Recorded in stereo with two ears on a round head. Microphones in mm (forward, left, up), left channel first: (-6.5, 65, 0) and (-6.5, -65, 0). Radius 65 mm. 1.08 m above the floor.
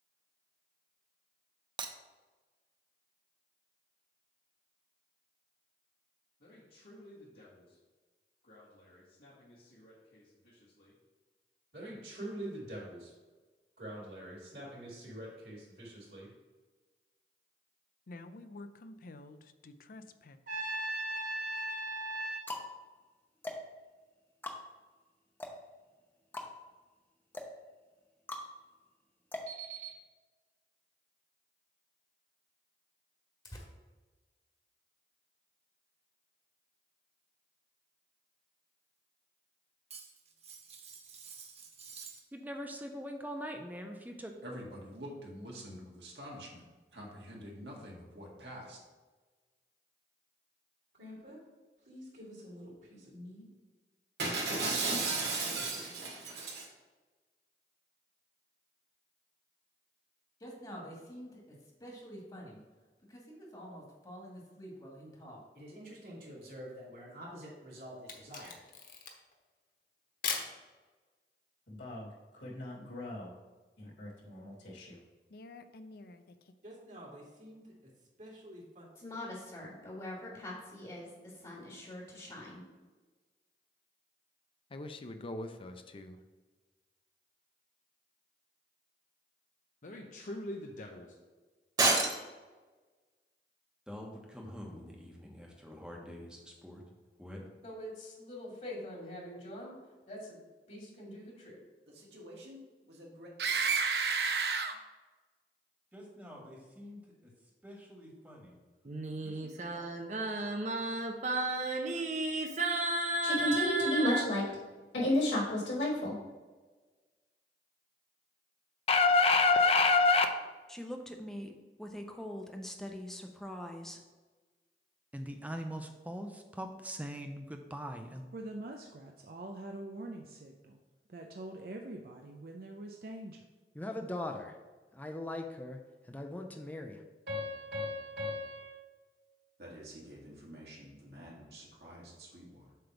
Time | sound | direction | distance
1.8 | breaking glass | 30° right (ahead or behind) | 0.5 m
6.4 | a man speaking | 70° left (ahead or behind) | 1.9 m
11.7 | a man speaking | 85° right | 3 m
18.1 | a woman speaking | 60° left (ahead or behind) | 0.5 m
20.5 | a trumpet | 55° right (ahead or behind) | 1.6 m
22.5 | ticking | 15° left (ahead or behind) | 0.8 m
29.5 | an alarm clock | 55° right (ahead or behind) | 3 m
33.5 | tearing paper | 30° left (ahead or behind) | 1.4 m
39.9 | cutlery clinking | 45° right (ahead or behind) | 0.9 m
42.3 | a woman speaking | 10° right (ahead or behind) | 0.6 m
44.4 | a man speaking | 75° right (ahead or behind) | 1.8 m
50.9 | a woman speaking | 85° right | 3 m
54.2 | breaking glass | 80° right | 2 m
60.4 | a man speaking | 25° left (ahead or behind) | 1.9 m
65.5 | a man speaking | 65° right (ahead or behind) | 3 m
68.1 | a camera shutter | 60° left (ahead or behind) | 1.1 m
71.7 | a man speaking | 80° left | 3 m
75.3 | a woman speaking | 70° left (ahead or behind) | 0.6 m
76.6 | a man speaking | 50° right (ahead or behind) | 2 m
79.0 | a woman speaking | 30° left (ahead or behind) | 1.7 m
84.7 | a man speaking | 35° left (ahead or behind) | 0.6 m
89.8 | a man speaking | 50° left (ahead or behind) | 0.7 m
91.8 | breaking glass | 25° right (ahead or behind) | 0.9 m
93.9 | a man speaking | 5° right (ahead or behind) | 1.2 m
97.6 | a woman speaking | 45° left (ahead or behind) | 2.5 m
101.9 | a man speaking | 75° right (ahead or behind) | 2.0 m
103.4 | a scream | 80° right | 0.9 m
105.9 | a man speaking | 15° right (ahead or behind) | 1.6 m
108.8 | singing | 45° right (ahead or behind) | 0.8 m
113.2 | a woman speaking | 80° left | 3 m
118.9 | a scream | 40° left (ahead or behind) | 0.6 m
120.7 | a woman speaking | 5° left (ahead or behind) | 0.7 m
125.1 | a man speaking | 10° right (ahead or behind) | 0.5 m
128.3 | a woman speaking | 65° right (ahead or behind) | 0.6 m
133.8 | a man speaking | 10° left (ahead or behind) | 0.5 m
137.3 | a piano | 80° right | 3.5 m
139.6 | a man speaking | 70° right (ahead or behind) | 2.5 m